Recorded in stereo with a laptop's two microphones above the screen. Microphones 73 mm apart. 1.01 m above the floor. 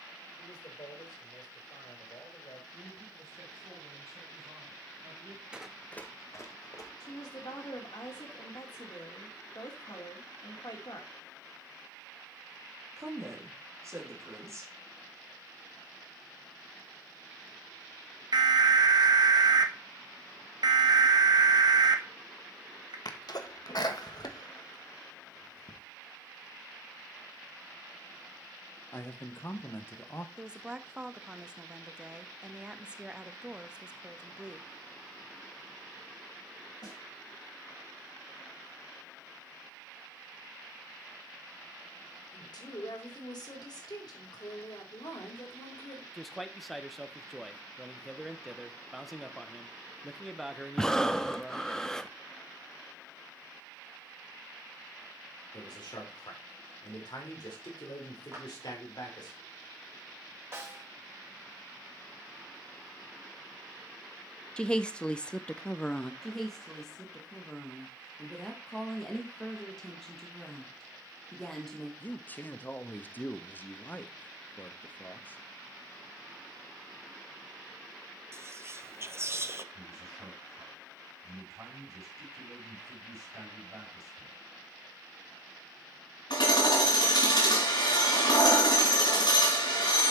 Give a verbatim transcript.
Use the boulders to rest the front of the boulder. You keep the step forward and check his arm. She was the daughter of Isaac and Betsy Berry, both colored and quite dark. Come then, said the prince. I have been complimented often. There was a black fog upon this November day, and the atmosphere out of doors was cold and bleak. Indeed, everything was so distinct and clearly outlined that one could... She was quite beside herself with joy, running hither and thither, bouncing up on him, looking about her in the air. There was a sharp crack, and a tiny gesticulating figure staggered back as She hastily slipped a cover on. She hastily slipped a cover on, and without calling any further attention to her act, began to make... You can't always do as you like, barked the fox. There was a sharp crack, and a tiny gesticulating figure staggered back as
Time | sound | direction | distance
0.4 | a man speaking | 70° left (ahead or behind) | 3.5 m
2.7 | a man speaking | 50° right (ahead or behind) | 4.5 m
5.5 | running footsteps | 15° right (ahead or behind) | 1.1 m
7.0 | a woman speaking | 70° left (ahead or behind) | 2.5 m
13.0 | a woman speaking | 40° right (ahead or behind) | 2 m
18.3 | an alarm | 70° right (ahead or behind) | 1.0 m
23.1 | a sneeze | 65° left (ahead or behind) | 1.3 m
28.9 | a man speaking | 30° left (ahead or behind) | 0.8 m
30.4 | a woman speaking | 10° right (ahead or behind) | 0.9 m
36.8 | a snare drum | 60° left (ahead or behind) | 2.5 m
42.3 | a woman speaking | 75° left (ahead or behind) | 3.5 m
46.1 | a man speaking | centre (ahead or behind) | 0.6 m
50.8 | breathing | 10° left (ahead or behind) | 0.5 m
55.5 | a man speaking | 70° left (ahead or behind) | 3 m
58.3 | a clap | 40° right (ahead or behind) | 2 m
60.5 | a snare drum | 35° right (ahead or behind) | 2 m
64.6 | a woman speaking | 15° left (ahead or behind) | 0.6 m
66.2 | a woman speaking | 5° left (ahead or behind) | 1.3 m
72.0 | a man speaking | 25° left (ahead or behind) | 0.9 m
78.3 | whispering | 35° right (ahead or behind) | 0.8 m
79.7 | a man speaking | 50° right (ahead or behind) | 4 m
86.3 | hammering | 85° left | 4 m